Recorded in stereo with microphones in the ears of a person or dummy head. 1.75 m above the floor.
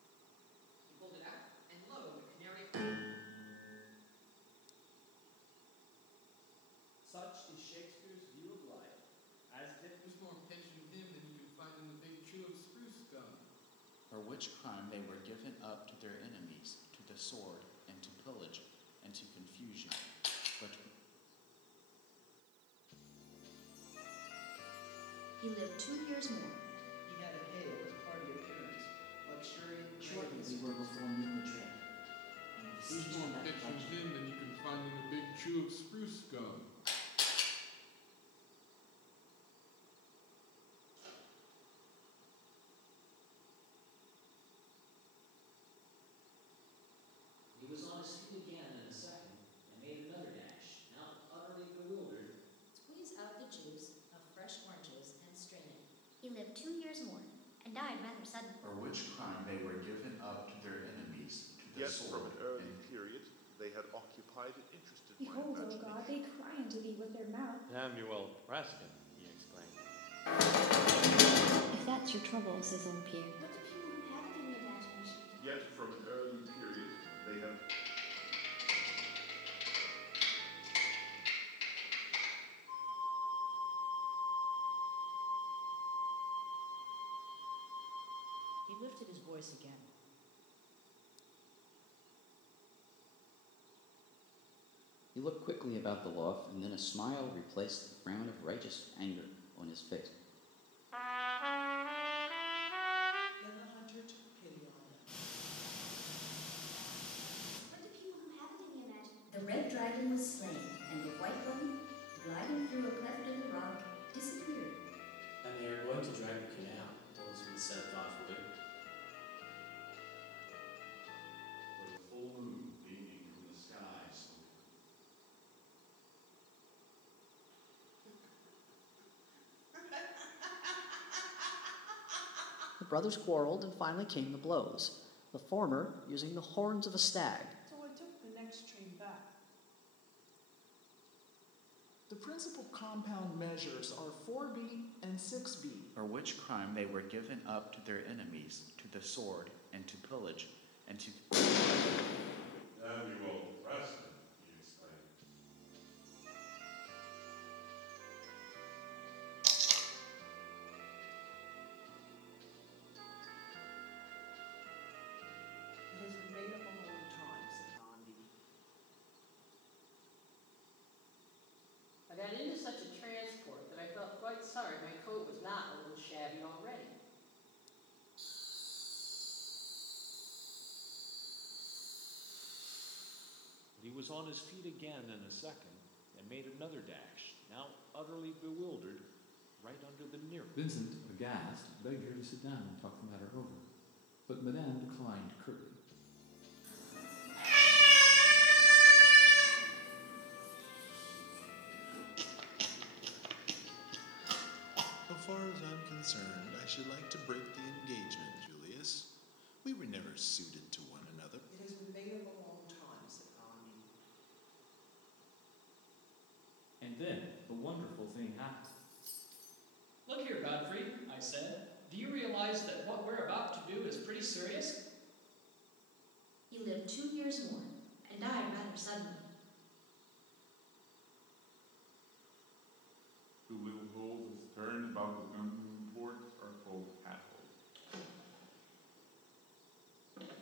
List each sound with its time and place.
0.9 s a man speaking: 65° right (ahead or behind), 4.5 m; by 2.6 s 55° right (ahead or behind), 4 m
2.7 s a piano: 70° right (ahead or behind), 1.5 m
7.0 s a man speaking: 15° left (ahead or behind), 1.4 m
10.0 s a man speaking: 70° left (ahead or behind), 2 m
14.1 s a man speaking: 30° left (ahead or behind), 0.9 m
19.9 s a camera shutter: 35° left (ahead or behind), 1.1 m
25.4 s a woman speaking: 75° right (ahead or behind), 1.1 m
27.1 s a man speaking: 70° left (ahead or behind), 2.5 m
30.0 s a man speaking: 5° left (ahead or behind), 1.7 m
32.9 s a man speaking: 65° left (ahead or behind), 1.0 m
36.9 s a camera shutter: 25° left (ahead or behind), 2 m
41.0 s a microwave: 70° right (ahead or behind), 4.5 m
47.5 s a man speaking: 75° right (ahead or behind), 3 m
52.8 s a woman speaking: 65° left (ahead or behind), 2.5 m
56.2 s a woman speaking: 10° left (ahead or behind), 1.2 m
58.6 s a man speaking: 20° right (ahead or behind), 3 m
61.8 s a man speaking: 25° right (ahead or behind), 0.6 m
65.2 s a woman speaking: 30° right (ahead or behind), 1.0 m
67.7 s a man speaking: 10° right (ahead or behind), 0.7 m
70.3 s knocking: 70° left (ahead or behind), 0.9 m
71.7 s a woman speaking: 25° right (ahead or behind), 0.6 m
73.4 s a woman speaking: 65° left (ahead or behind), 2.5 m
75.4 s a man speaking: 20° right (ahead or behind), 1.5 m
77.7 s typing on a keyboard: 35° left (ahead or behind), 4.5 m
82.7 s a flute: 70° left (ahead or behind), 3 m
88.7 s a man speaking: 40° right (ahead or behind), 0.8 m
95.2 s a man speaking: 25° left (ahead or behind), 0.5 m
100.9 s a trumpet: 5° left (ahead or behind), 0.6 m
103.4 s a woman speaking: 55° left (ahead or behind), 3 m
105.1 s ticking: 5° left (ahead or behind), 1.4 m
107.7 s a woman speaking: 75° right (ahead or behind), 2.5 m
109.3 s a woman speaking: 65° left (ahead or behind), 3 m
115.4 s a man speaking: 30° left (ahead or behind), 3 m
121.8 s a man speaking: 80° right, 4 m
128.1 s laughter: 50° right (ahead or behind), 2.5 m
132.8 s a man speaking: 20° left (ahead or behind), 0.5 m
137.7 s a woman speaking: 25° right (ahead or behind), 1.4 m
142.1 s a woman speaking: 25° left (ahead or behind), 1.1 m
146.0 s a man speaking: 30° right (ahead or behind), 0.6 m
151.3 s an explosion: 70° left (ahead or behind), 0.6 m
152.7 s a man speaking: 85° right, 3.5 m
159.4 s tape being pulled: 45° right (ahead or behind), 0.8 m
165.9 s a woman speaking: 10° left (ahead or behind), 1.0 m
172.1 s a woman speaking: 20° left (ahead or behind), 1.6 m
178.2 s laughter: 35° right (ahead or behind), 1.3 m
183.8 s a man speaking: 15° right (ahead or behind), 0.8 m
190.6 s a man speaking: 60° left (ahead or behind), 0.8 m
196.6 s a cat meowing: 60° right (ahead or behind), 5 m
202.2 s chewing: 40° right (ahead or behind), 0.6 m
205.1 s a man speaking: 45° left (ahead or behind), 0.6 m
211.5 s a woman speaking: 60° left (ahead or behind), 4 m
216.8 s a man speaking: 80° left, 1.0 m
218.6 s keys jangling: 65° right (ahead or behind), 1.9 m
220.1 s a man speaking: 50° right (ahead or behind), 2.5 m
226.5 s a woman speaking: 65° right (ahead or behind), 3 m
233.5 s a man speaking: 25° right (ahead or behind), 1.3 m
237.8 s a drawer: 25° right (ahead or behind), 1.7 m